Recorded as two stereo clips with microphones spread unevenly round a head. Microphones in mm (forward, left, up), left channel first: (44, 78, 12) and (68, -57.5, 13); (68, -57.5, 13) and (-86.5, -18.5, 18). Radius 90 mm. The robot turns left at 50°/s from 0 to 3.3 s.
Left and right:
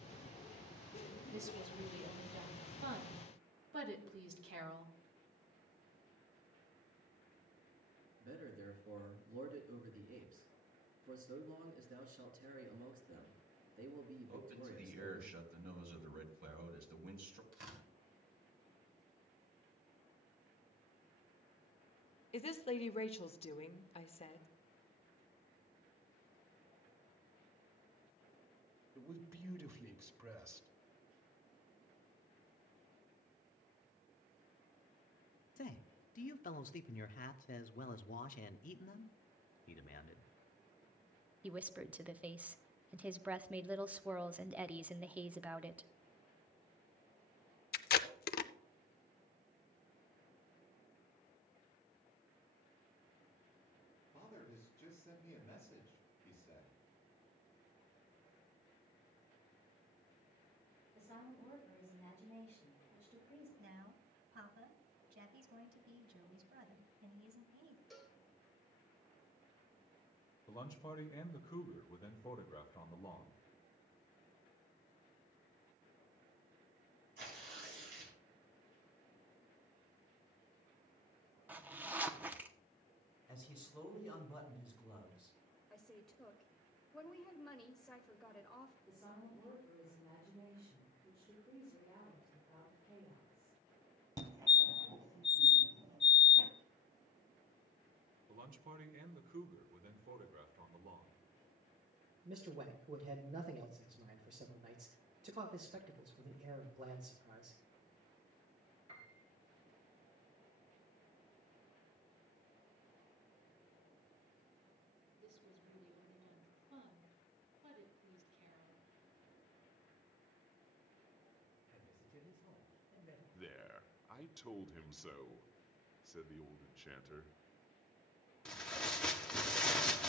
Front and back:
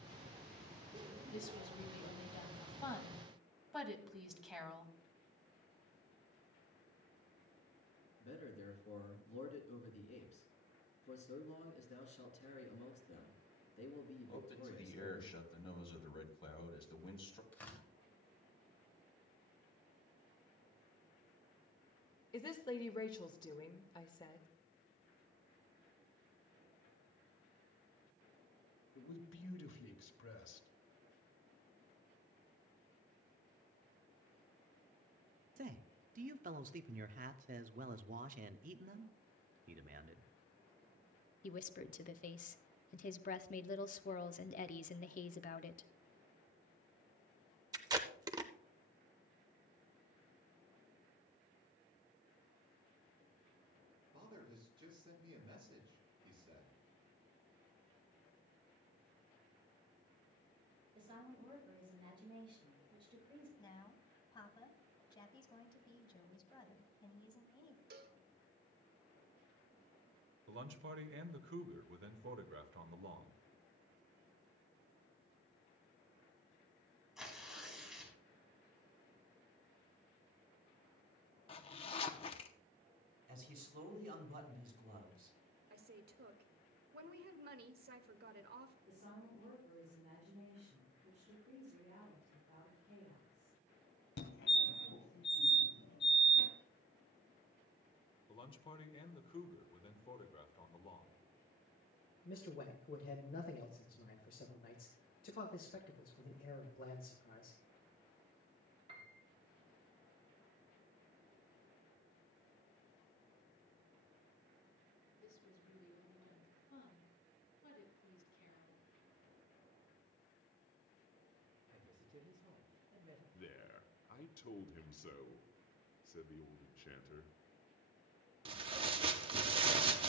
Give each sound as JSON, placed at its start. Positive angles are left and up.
{"t": 1.3, "sound": "a woman speaking", "azimuth_deg": -5, "distance_m": 2.5}
{"t": 8.2, "sound": "a man speaking", "azimuth_deg": -60, "distance_m": 3.0}
{"t": 14.3, "sound": "a man speaking", "azimuth_deg": -75, "distance_m": 2.5}
{"t": 17.5, "sound": "tearing paper", "azimuth_deg": -95, "distance_m": 2.5}
{"t": 22.3, "sound": "a woman speaking", "azimuth_deg": 55, "distance_m": 0.8}
{"t": 28.9, "sound": "a man speaking", "azimuth_deg": -10, "distance_m": 1.1}
{"t": 35.6, "sound": "a man speaking", "azimuth_deg": 130, "distance_m": 0.5}
{"t": 41.4, "sound": "a woman speaking", "azimuth_deg": -5, "distance_m": 0.6}
{"t": 47.7, "sound": "tape being pulled", "azimuth_deg": 95, "distance_m": 0.5}
{"t": 54.1, "sound": "a man speaking", "azimuth_deg": -135, "distance_m": 5.5}
{"t": 61.0, "sound": "a woman speaking", "azimuth_deg": -135, "distance_m": 7.0}
{"t": 63.6, "sound": "a woman speaking", "azimuth_deg": -80, "distance_m": 2.0}
{"t": 67.9, "sound": "a cowbell", "azimuth_deg": -170, "distance_m": 0.8}
{"t": 70.5, "sound": "a man speaking", "azimuth_deg": 170, "distance_m": 1.1}
{"t": 77.2, "sound": "tearing paper", "azimuth_deg": -105, "distance_m": 4.0}
{"t": 81.5, "sound": "a zipper", "azimuth_deg": -15, "distance_m": 0.7}
{"t": 83.3, "sound": "a man speaking", "azimuth_deg": -165, "distance_m": 4.0}
{"t": 85.7, "sound": "a woman speaking", "azimuth_deg": -170, "distance_m": 1.1}
{"t": 88.9, "sound": "a woman speaking", "azimuth_deg": -150, "distance_m": 5.5}
{"t": 94.2, "sound": "a fire alarm", "azimuth_deg": -20, "distance_m": 2.0}
{"t": 98.3, "sound": "a man speaking", "azimuth_deg": -70, "distance_m": 1.4}
{"t": 102.2, "sound": "a man speaking", "azimuth_deg": -45, "distance_m": 1.6}
{"t": 108.9, "sound": "a piano", "azimuth_deg": -140, "distance_m": 3.0}
{"t": 115.2, "sound": "a woman speaking", "azimuth_deg": -45, "distance_m": 6.0}
{"t": 121.7, "sound": "a man speaking", "azimuth_deg": -130, "distance_m": 4.0}
{"t": 123.3, "sound": "a man speaking", "azimuth_deg": 10, "distance_m": 0.7}
{"t": 128.4, "sound": "tearing paper", "azimuth_deg": 180, "distance_m": 0.7}